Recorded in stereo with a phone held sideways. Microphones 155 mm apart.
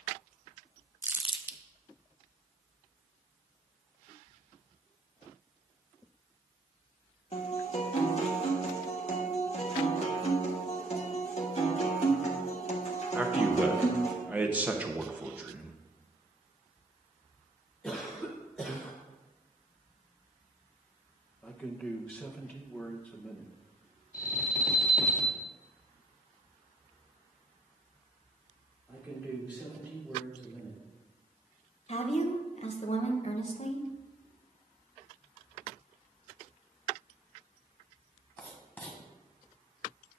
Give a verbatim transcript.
After you left, I had such a wonderful dream. I can do seventy words a minute. I can do seventy words a minute. Have you? Asked the woman earnestly.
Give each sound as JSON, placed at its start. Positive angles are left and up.
{"t": 1.0, "sound": "crumpling", "side_deg": -15, "distance_m": 0.5}
{"t": 7.3, "sound": "a guitar", "side_deg": 50, "distance_m": 1.3}
{"t": 13.1, "sound": "a man speaking", "side_deg": -10, "distance_m": 0.9}
{"t": 17.8, "sound": "a cough", "side_deg": 5, "distance_m": 1.0}
{"t": 21.4, "sound": "a man speaking", "side_deg": 10, "distance_m": 1.0}
{"t": 24.1, "sound": "an alarm", "side_deg": 65, "distance_m": 2.0}
{"t": 28.9, "sound": "a man speaking", "side_deg": -10, "distance_m": 3.0}
{"t": 31.9, "sound": "a woman speaking", "side_deg": 45, "distance_m": 0.9}
{"t": 38.4, "sound": "writing", "side_deg": 15, "distance_m": 1.4}